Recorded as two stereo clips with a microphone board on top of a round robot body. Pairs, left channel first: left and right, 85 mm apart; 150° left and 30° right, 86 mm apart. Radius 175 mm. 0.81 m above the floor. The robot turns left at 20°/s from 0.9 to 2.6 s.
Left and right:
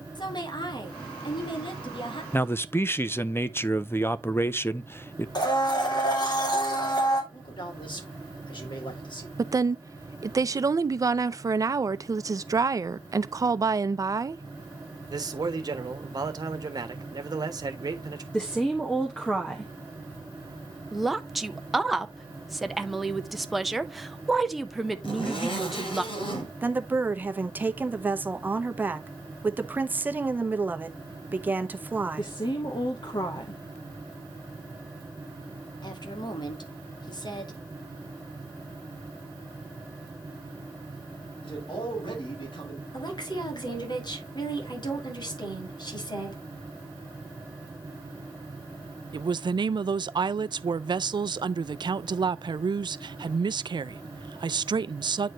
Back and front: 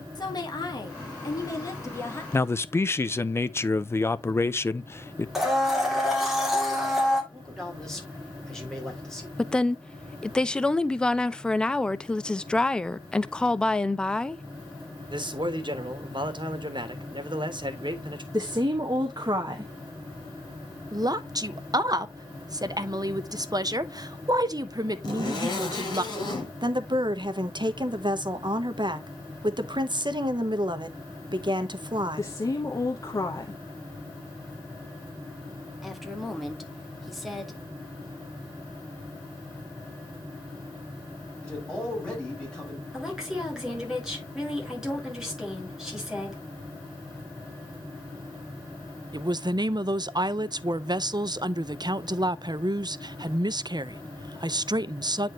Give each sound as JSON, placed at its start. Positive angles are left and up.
{"t": 0.1, "sound": "a woman speaking", "azimuth_deg": 115, "distance_m": 2.0}
{"t": 2.3, "sound": "a man speaking", "azimuth_deg": 130, "distance_m": 0.8}
{"t": 5.3, "sound": "a blender", "azimuth_deg": 55, "distance_m": 3.0}
{"t": 7.3, "sound": "a man speaking", "azimuth_deg": 65, "distance_m": 3.5}
{"t": 9.4, "sound": "a woman speaking", "azimuth_deg": -130, "distance_m": 0.8}
{"t": 15.1, "sound": "a man speaking", "azimuth_deg": -50, "distance_m": 1.6}
{"t": 18.3, "sound": "a woman speaking", "azimuth_deg": 10, "distance_m": 1.4}
{"t": 20.9, "sound": "a woman speaking", "azimuth_deg": 0, "distance_m": 1.1}
{"t": 25.0, "sound": "a zipper", "azimuth_deg": 110, "distance_m": 3.0}
{"t": 26.6, "sound": "a woman speaking", "azimuth_deg": -25, "distance_m": 1.2}
{"t": 32.2, "sound": "a woman speaking", "azimuth_deg": 105, "distance_m": 1.3}
{"t": 35.8, "sound": "a woman speaking", "azimuth_deg": 60, "distance_m": 2.0}
{"t": 41.4, "sound": "a man speaking", "azimuth_deg": 70, "distance_m": 6.5}
{"t": 42.9, "sound": "a woman speaking", "azimuth_deg": 55, "distance_m": 6.5}
{"t": 49.1, "sound": "a woman speaking", "azimuth_deg": -60, "distance_m": 0.6}